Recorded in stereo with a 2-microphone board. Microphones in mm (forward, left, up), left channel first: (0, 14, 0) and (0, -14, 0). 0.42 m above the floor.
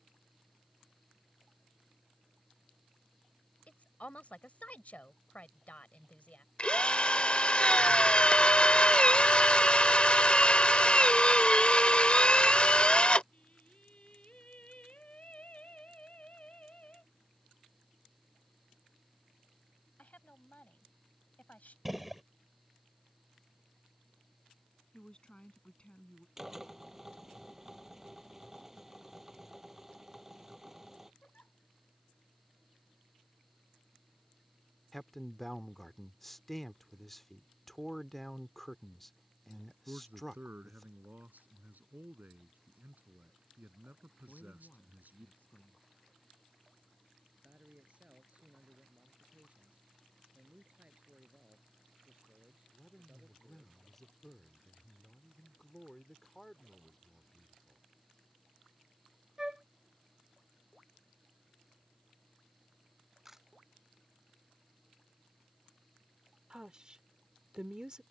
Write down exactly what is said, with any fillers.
It's almost like a sideshow, cried Dot enthusiastically. I have no money. If I sh- He was trying to pretend he would. Captain Baumgarten stamped with his feet, tore down curtains, and George struck. the Third, having lost in his old age the intellect he had never possessed in his youth. The battery itself soon underwent modifications, and new types were evolved for storage. Letting him ground was a bird in whom not even Glory the Cardinal was more beautiful. Hush! The music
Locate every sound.
3.7 s a woman speaking: 60° left (ahead or behind)
6.6 s a drill: 40° left (ahead or behind)
13.3 s singing: 50° left (ahead or behind)
20.0 s a woman speaking: 65° left (ahead or behind)
21.9 s a gunshot: 5° right (ahead or behind)
24.9 s a woman speaking: 40° left (ahead or behind)
26.4 s a drill: 15° right (ahead or behind)
31.2 s a giggle: 70° left (ahead or behind)
34.9 s a man speaking: 5° left (ahead or behind)
39.9 s a man speaking: 75° right (ahead or behind)
44.3 s a man speaking: 70° left (ahead or behind)
47.4 s a man speaking: 50° right (ahead or behind)
52.7 s a man speaking: 15° left (ahead or behind)
59.4 s a flute: 20° right (ahead or behind)
63.2 s a camera shutter: 10° right (ahead or behind)
66.5 s a woman speaking: 30° right (ahead or behind)